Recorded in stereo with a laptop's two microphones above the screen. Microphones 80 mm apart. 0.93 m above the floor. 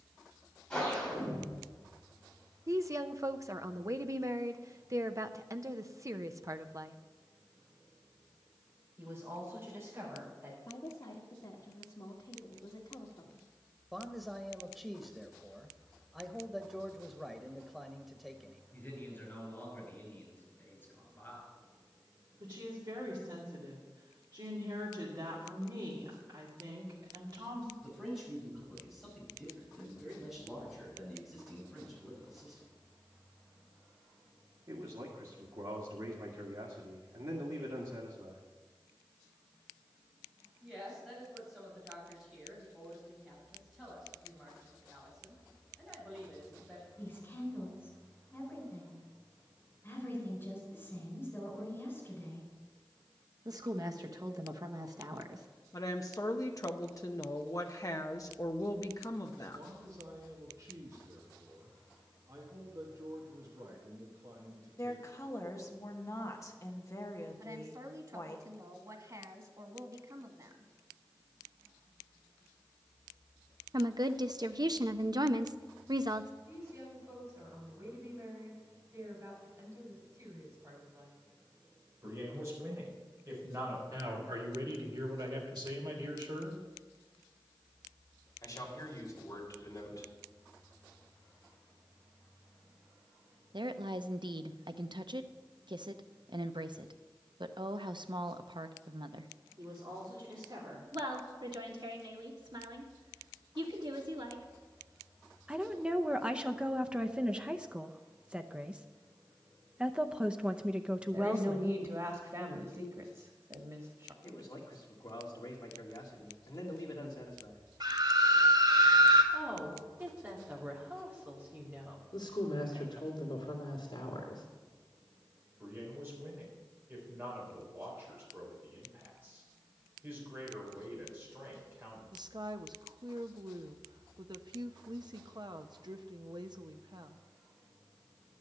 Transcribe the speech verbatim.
These young folks are on the way to be married. They are about to enter the serious part of life. He was also to discover that by the side of the bench on a small table was a telephone. Fond as I am of cheese, therefore, I hold that George was right in declining to take any. These Indians are no longer the Indians of days gone by. But she is very sensitive. She inherited that from me, I think, and Tom's... The French reading course is something different. It is very much larger than the existing French political system. It was like Christopher Quarles to raise my curiosity, and then to leave it unsatisfied. Yes, that is what some of the doctors here, as oldest inhabitants, tell us, remarked Mister Allison. And I believe it is that... These candles, everything. Everything just the same as though it were yesterday. The schoolmaster told them of her last hours. But I am sorely troubled to know what has or will become of them. As I am of cheese, therefore, I hold that George was right in declining to... Their colors were not invariably But I am sorely troubled white. to know what has or will become of them. From a good distribution of enjoyments results... These young folks are on the way to be married. They are about to enter the serious part of life. Brienne was winning. If not, now, are you ready to hear what I have to say, my dear sir? I shall here use the word to denote. There it lies indeed. I can touch it, kiss it, and embrace it. But oh, how small a part of mother. He was also to discover. Well, rejoined Harry Maylie, smiling, you can do as you like. I don't know where I shall go after I finish high school, said Grace. Ethel Post wants me to go to Wellesley. There is no need to ask family secrets, said Miss Shaw. It was like Christopher Quarles to raise my curiosity, and then to leave it unsatisfied. Oh, it's at the rehearsals, you know. The schoolmaster told them of her last hours. Brienne was winning, if none of the watchers broke the impasse. His greater weight and strength counted. The sky was clear blue, with a few fleecy clouds drifting lazily past.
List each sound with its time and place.
0.7 s a whoosh: 10° left (ahead or behind), 4.5 m
2.7 s a woman speaking: 40° right (ahead or behind), 0.5 m
9.0 s a woman speaking: 30° right (ahead or behind), 4.5 m
10.7 s a woman speaking: 65° left (ahead or behind), 1.4 m
13.9 s a man speaking: 5° right (ahead or behind), 1.1 m
18.7 s a man speaking: 25° left (ahead or behind), 5 m
22.4 s a woman speaking: 55° right (ahead or behind), 2.5 m
27.8 s a man speaking: 5° right (ahead or behind), 6 m
34.7 s a man speaking: 70° right (ahead or behind), 1.9 m
40.6 s a woman speaking: 5° right (ahead or behind), 6 m
47.0 s a woman speaking: 30° left (ahead or behind), 4.5 m
53.5 s a woman speaking: 50° right (ahead or behind), 1.1 m
55.7 s a woman speaking: 45° left (ahead or behind), 0.7 m
59.5 s a man speaking: 40° right (ahead or behind), 1.4 m
64.8 s a woman speaking: 45° left (ahead or behind), 1.2 m
67.4 s a woman speaking: 45° right (ahead or behind), 1.8 m
73.7 s a woman speaking: 55° right (ahead or behind), 0.6 m
76.5 s a woman speaking: 40° right (ahead or behind), 5.5 m
82.0 s a man speaking: 35° right (ahead or behind), 4.5 m
83.9 s a man speaking: 60° right (ahead or behind), 2.5 m
88.4 s a man speaking: 50° left (ahead or behind), 3 m
93.5 s a woman speaking: 70° right (ahead or behind), 0.7 m
99.6 s a woman speaking: 50° right (ahead or behind), 3 m
100.9 s a woman speaking: 75° right (ahead or behind), 2.5 m
105.5 s a woman speaking: 10° right (ahead or behind), 0.6 m
111.1 s a woman speaking: 45° right (ahead or behind), 1.6 m
114.2 s a man speaking: 60° left (ahead or behind), 1.8 m
117.8 s a scream: 65° right (ahead or behind), 2.5 m
119.3 s a woman speaking: 25° right (ahead or behind), 2 m
122.1 s a woman speaking: 75° left (ahead or behind), 2.5 m
125.6 s a man speaking: 30° right (ahead or behind), 4 m
132.1 s a woman speaking: 60° right (ahead or behind), 0.7 m